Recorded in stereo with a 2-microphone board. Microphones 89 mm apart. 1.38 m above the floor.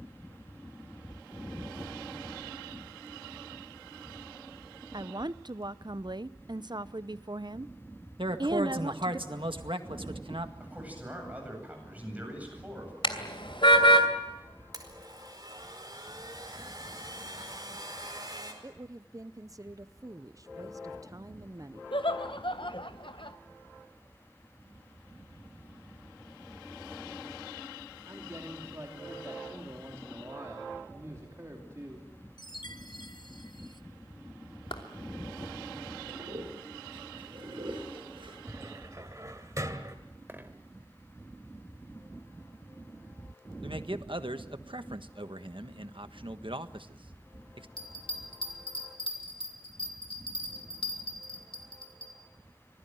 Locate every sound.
4.9 s a woman speaking: 55° right (ahead or behind), 0.6 m
8.2 s a man speaking: 75° right (ahead or behind), 2.0 m
10.6 s a man speaking: 15° right (ahead or behind), 8.5 m
13.0 s a car horn: 70° left (ahead or behind), 2.5 m
14.7 s a blender: 50° right (ahead or behind), 4.5 m
18.6 s a woman speaking: 40° right (ahead or behind), 0.6 m
21.9 s laughter: 70° left (ahead or behind), 0.7 m
28.1 s a man speaking: 35° right (ahead or behind), 3 m
32.4 s a chime: 55° left (ahead or behind), 1.0 m
34.7 s a clap: 85° left, 3 m
36.1 s a toilet flushing: 70° right (ahead or behind), 8 m
38.5 s a cupboard door: 40° right (ahead or behind), 1.9 m
40.3 s a dropped coin: 25° right (ahead or behind), 1.3 m
43.6 s a man speaking: 75° right (ahead or behind), 1.2 m
47.8 s a bell: 80° left, 3.5 m